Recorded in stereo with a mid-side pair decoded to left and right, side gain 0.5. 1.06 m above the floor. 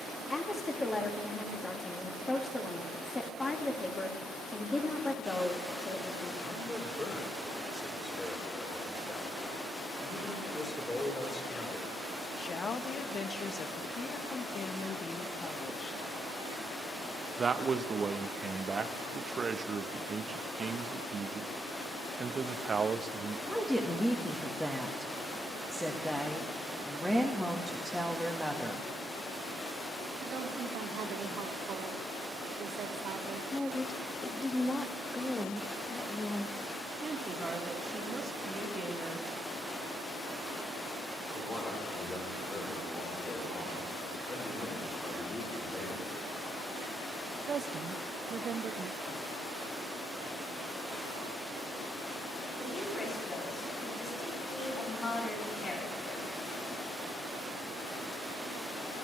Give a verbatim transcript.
Athos took the letter handed to D'Artagnan, approached the lamp, set fire to the paper, and did not let go until it was empty. Shall the adventures of the Peterson family be published? That was the way he came back to the treasure of the ancient kings of Egypt and to the palace of Egypt. I didn't need think of that, said they, and ran home to tell their mother. I don't think I have any hope for it, she said sadly. No, it, it did not go that well. Fancy her that she must be a gamer. Dresden, November eighteenth. The interest goes in distinctly a modern character.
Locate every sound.
0.3 s a woman speaking: 25° left, 2 m
6.4 s a man speaking: 20° left, 4.5 m
12.4 s a woman speaking: 45° left, 0.9 m
17.4 s a man speaking: 40° right, 0.8 m
23.5 s a woman speaking: 5° left, 1.3 m
30.2 s a woman speaking: 60° right, 2.0 m
33.5 s a woman speaking: 20° left, 1.1 m
37.0 s a woman speaking: 35° right, 1.7 m
41.3 s a man speaking: 40° left, 4 m
47.5 s a woman speaking: 50° right, 0.6 m
52.5 s a woman speaking: 40° left, 8 m